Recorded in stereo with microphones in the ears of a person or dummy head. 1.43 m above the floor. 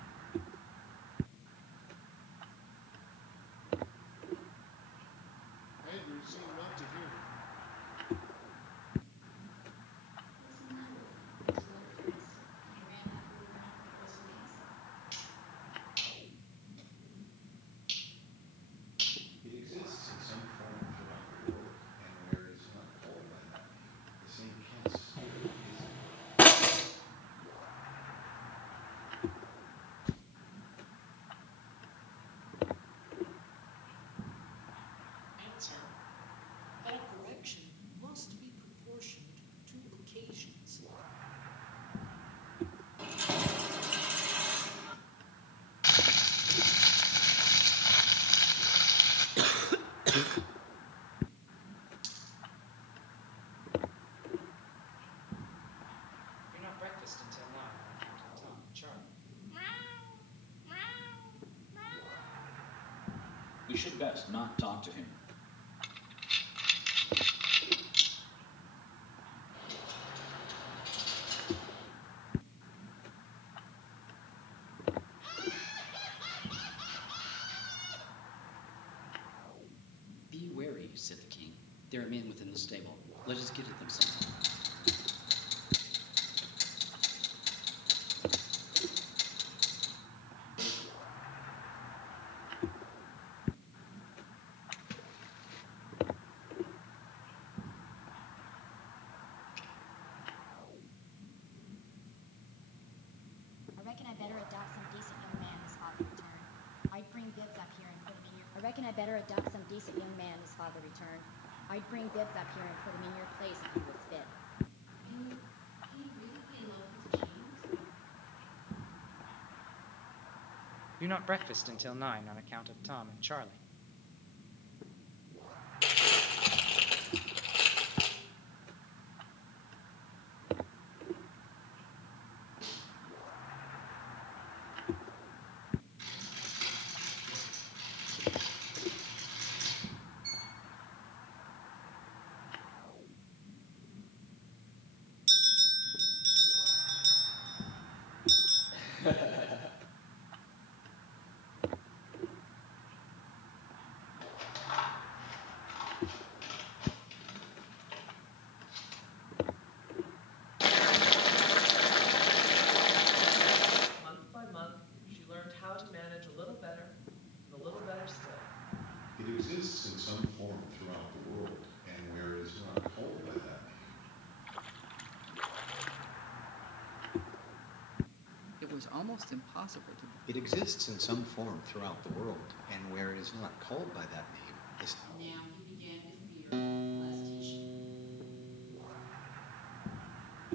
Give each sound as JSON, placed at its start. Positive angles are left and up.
{"t": 5.8, "sound": "a man speaking", "side_deg": 35, "distance_m": 2.5}
{"t": 10.4, "sound": "a woman speaking", "side_deg": -65, "distance_m": 6.0}
{"t": 15.1, "sound": "a finger snap", "side_deg": -30, "distance_m": 9.0}
{"t": 19.4, "sound": "a man speaking", "side_deg": -55, "distance_m": 5.5}
{"t": 25.2, "sound": "a pop", "side_deg": 5, "distance_m": 1.1}
{"t": 30.1, "sound": "a whoosh", "side_deg": 15, "distance_m": 1.0}
{"t": 35.4, "sound": "a woman speaking", "side_deg": -45, "distance_m": 9.0}
{"t": 37.1, "sound": "a man speaking", "side_deg": -80, "distance_m": 2.5}
{"t": 43.0, "sound": "keys jangling", "side_deg": -10, "distance_m": 1.7}
{"t": 45.8, "sound": "crumpling", "side_deg": 20, "distance_m": 0.7}
{"t": 49.4, "sound": "a cough", "side_deg": -60, "distance_m": 0.7}
{"t": 52.0, "sound": "a dropped coin", "side_deg": -50, "distance_m": 3.0}
{"t": 56.5, "sound": "a man speaking", "side_deg": -45, "distance_m": 5.5}
{"t": 59.5, "sound": "a cat meowing", "side_deg": 40, "distance_m": 1.0}
{"t": 63.7, "sound": "a man speaking", "side_deg": 20, "distance_m": 6.5}
{"t": 65.8, "sound": "breathing", "side_deg": -5, "distance_m": 1.0}
{"t": 69.5, "sound": "a dropped coin", "side_deg": 20, "distance_m": 4.0}
{"t": 75.2, "sound": "laughter", "side_deg": 5, "distance_m": 9.5}
{"t": 80.3, "sound": "a man speaking", "side_deg": 65, "distance_m": 1.8}
{"t": 83.9, "sound": "ticking", "side_deg": 35, "distance_m": 3.0}
{"t": 90.6, "sound": "a snare drum", "side_deg": -65, "distance_m": 5.5}
{"t": 94.7, "sound": "a splash", "side_deg": 55, "distance_m": 0.9}
{"t": 99.6, "sound": "a finger snap", "side_deg": 75, "distance_m": 2.5}
{"t": 103.8, "sound": "a woman speaking", "side_deg": 65, "distance_m": 1.5}
{"t": 108.5, "sound": "a woman speaking", "side_deg": 65, "distance_m": 0.6}
{"t": 115.0, "sound": "a woman speaking", "side_deg": -80, "distance_m": 7.5}
{"t": 121.0, "sound": "a man speaking", "side_deg": -10, "distance_m": 0.6}
{"t": 125.8, "sound": "crumpling", "side_deg": 30, "distance_m": 2.5}
{"t": 132.6, "sound": "a snare drum", "side_deg": -45, "distance_m": 4.5}
{"t": 136.0, "sound": "typing on a keyboard", "side_deg": -85, "distance_m": 9.5}
{"t": 140.2, "sound": "a violin", "side_deg": -60, "distance_m": 1.5}
{"t": 145.3, "sound": "a bell", "side_deg": -60, "distance_m": 6.0}
{"t": 148.7, "sound": "laughter", "side_deg": 65, "distance_m": 1.4}
{"t": 154.2, "sound": "scissors", "side_deg": 40, "distance_m": 1.8}
{"t": 160.6, "sound": "boiling", "side_deg": 30, "distance_m": 0.9}
{"t": 164.0, "sound": "a woman speaking", "side_deg": 5, "distance_m": 9.0}
{"t": 169.2, "sound": "a man speaking", "side_deg": -55, "distance_m": 6.0}
{"t": 174.2, "sound": "a splash", "side_deg": 0, "distance_m": 0.5}
{"t": 178.6, "sound": "a man speaking", "side_deg": -75, "distance_m": 0.8}
{"t": 180.3, "sound": "a man speaking", "side_deg": 20, "distance_m": 1.8}
{"t": 185.0, "sound": "a woman speaking", "side_deg": -90, "distance_m": 6.5}
{"t": 186.5, "sound": "a guitar", "side_deg": -40, "distance_m": 0.7}